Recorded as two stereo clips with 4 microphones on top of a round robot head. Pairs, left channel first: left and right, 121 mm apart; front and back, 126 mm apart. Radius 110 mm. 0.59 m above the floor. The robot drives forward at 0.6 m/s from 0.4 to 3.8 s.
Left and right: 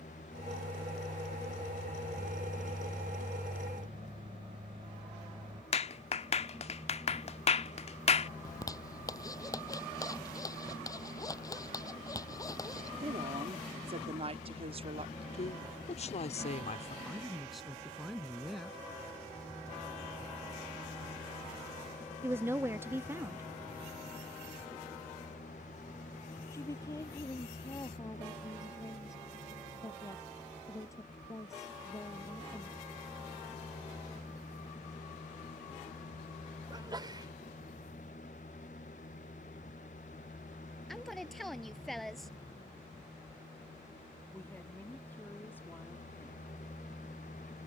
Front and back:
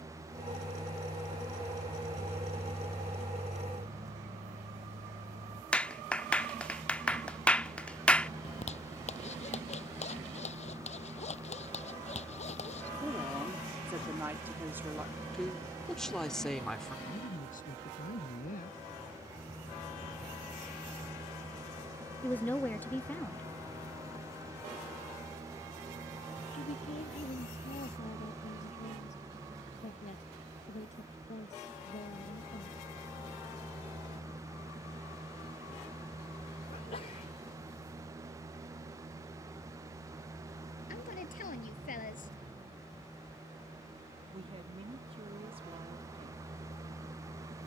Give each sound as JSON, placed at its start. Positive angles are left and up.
{"t": 3.8, "sound": "a microwave", "azimuth_deg": -140}
{"t": 5.7, "sound": "a clap", "azimuth_deg": 80}
{"t": 8.4, "sound": "a zipper", "azimuth_deg": 30}
{"t": 13.0, "sound": "a woman speaking", "azimuth_deg": -105}
{"t": 15.3, "sound": "a woman speaking", "azimuth_deg": 85}
{"t": 17.1, "sound": "a man speaking", "azimuth_deg": 0}
{"t": 22.2, "sound": "a woman speaking", "azimuth_deg": -55}
{"t": 26.5, "sound": "a woman speaking", "azimuth_deg": 25}
{"t": 36.7, "sound": "a sneeze", "azimuth_deg": -40}
{"t": 40.9, "sound": "a woman speaking", "azimuth_deg": 0}
{"t": 44.3, "sound": "a woman speaking", "azimuth_deg": 160}